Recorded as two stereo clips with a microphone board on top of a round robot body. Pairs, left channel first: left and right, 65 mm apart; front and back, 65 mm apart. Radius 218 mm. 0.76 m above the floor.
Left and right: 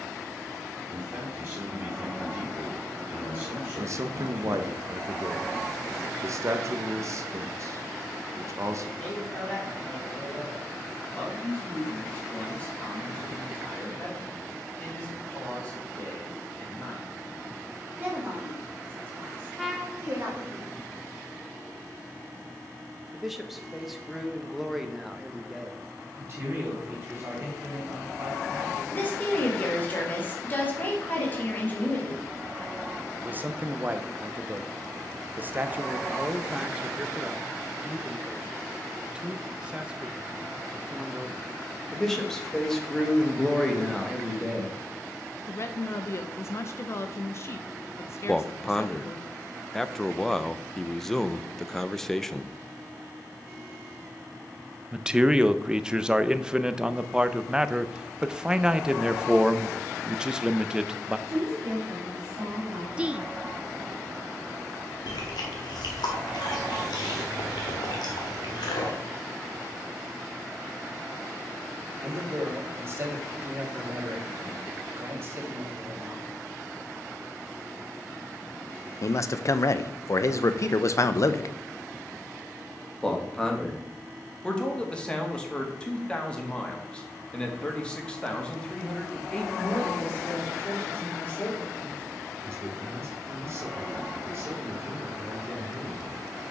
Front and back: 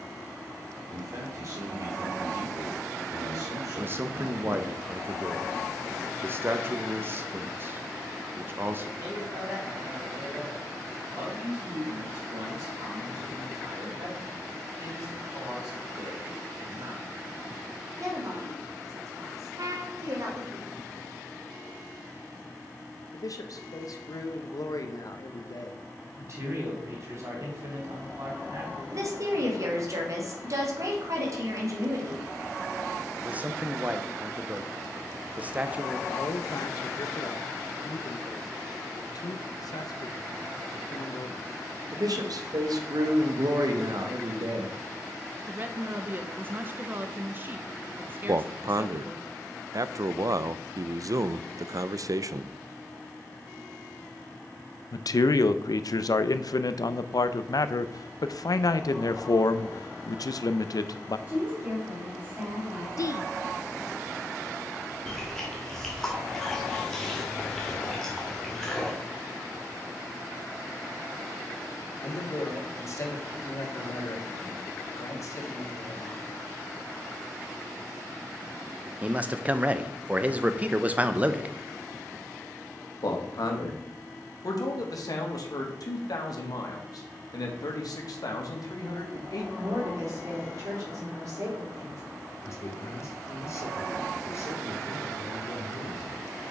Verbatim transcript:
In fact, you seem to be thinking deeply and essentially. And something white at the door. The statue of the Sphinx, which also. Are these movements once common to the entire heaven? It is the cause of day and night. Never mind, says Thomas. Clear it up with me. The bishop's face grew in glory now every day. Material creatures are infinite on our planet. This theory of yours, Jervis, does great credit to your ingenuity. There's something white at the door. The statue of old times had drifted out, weeping faces, two sarsaparillas had fallen over. The bishop's face grew in glory now every day. The retina of the oak was much developed in the sheep, but scarcely. Walt pondered. After a while, he resumed the conversation. Material creatures are infinite on the part of matter, but finite in their form, which is limited by. Please feel free to stand by. D. And the girl, instead of picking up her letter, glanced at him for a while. He must have come ready, for his repeater was found loaded. Walt pondered. We're told that the sound was heard two thousand miles, and at thirty-six thousand three hundred eight. More than just where the church is now situated. As they passed east of the, the Sepulchre began to move.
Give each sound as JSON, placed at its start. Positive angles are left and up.
{"t": 0.9, "sound": "a man speaking", "azimuth_deg": -145, "distance_m": 4.0}
{"t": 3.8, "sound": "a man speaking", "azimuth_deg": -125, "distance_m": 0.9}
{"t": 9.0, "sound": "a man speaking", "azimuth_deg": 155, "distance_m": 4.5}
{"t": 11.1, "sound": "a man speaking", "azimuth_deg": 150, "distance_m": 4.0}
{"t": 18.0, "sound": "a woman speaking", "azimuth_deg": -150, "distance_m": 3.0}
{"t": 19.6, "sound": "a trumpet", "azimuth_deg": 180, "distance_m": 1.1}
{"t": 23.1, "sound": "a man speaking", "azimuth_deg": -5, "distance_m": 1.1}
{"t": 26.2, "sound": "a man speaking", "azimuth_deg": -140, "distance_m": 4.0}
{"t": 28.9, "sound": "a woman speaking", "azimuth_deg": 150, "distance_m": 2.0}
{"t": 33.2, "sound": "a man speaking", "azimuth_deg": -130, "distance_m": 0.9}
{"t": 36.1, "sound": "a man speaking", "azimuth_deg": -15, "distance_m": 0.8}
{"t": 41.9, "sound": "a man speaking", "azimuth_deg": 170, "distance_m": 1.4}
{"t": 45.5, "sound": "a woman speaking", "azimuth_deg": 125, "distance_m": 0.8}
{"t": 48.3, "sound": "a man speaking", "azimuth_deg": 170, "distance_m": 0.5}
{"t": 54.9, "sound": "a man speaking", "azimuth_deg": -15, "distance_m": 0.6}
{"t": 61.3, "sound": "a woman speaking", "azimuth_deg": -120, "distance_m": 3.0}
{"t": 63.0, "sound": "a woman speaking", "azimuth_deg": -20, "distance_m": 0.6}
{"t": 65.1, "sound": "chewing", "azimuth_deg": 80, "distance_m": 1.3}
{"t": 72.0, "sound": "a man speaking", "azimuth_deg": -40, "distance_m": 2.0}
{"t": 79.0, "sound": "a man speaking", "azimuth_deg": 115, "distance_m": 0.7}
{"t": 83.0, "sound": "a man speaking", "azimuth_deg": 5, "distance_m": 1.9}
{"t": 84.4, "sound": "a man speaking", "azimuth_deg": 15, "distance_m": 1.8}
{"t": 89.6, "sound": "a woman speaking", "azimuth_deg": 150, "distance_m": 4.5}
{"t": 92.4, "sound": "a man speaking", "azimuth_deg": -40, "distance_m": 3.0}